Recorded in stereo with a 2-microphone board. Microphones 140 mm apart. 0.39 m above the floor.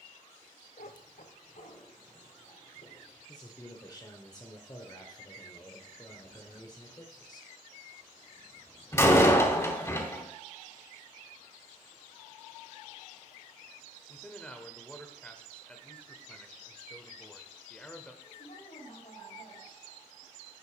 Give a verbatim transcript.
This is beautifully shown in some of the photographs that have been made of Corona during recent eclipses. Within an hour, the water casks at least replenished and stowed aboard. The Arabella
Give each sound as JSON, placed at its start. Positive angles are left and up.
{"t": 0.8, "sound": "a cat meowing", "side_deg": 65, "distance_m": 0.5}
{"t": 3.3, "sound": "a man speaking", "side_deg": 30, "distance_m": 0.9}
{"t": 8.9, "sound": "a door slam", "side_deg": 20, "distance_m": 1.3}
{"t": 14.1, "sound": "a man speaking", "side_deg": 10, "distance_m": 1.0}
{"t": 18.2, "sound": "a woman speaking", "side_deg": 60, "distance_m": 3.0}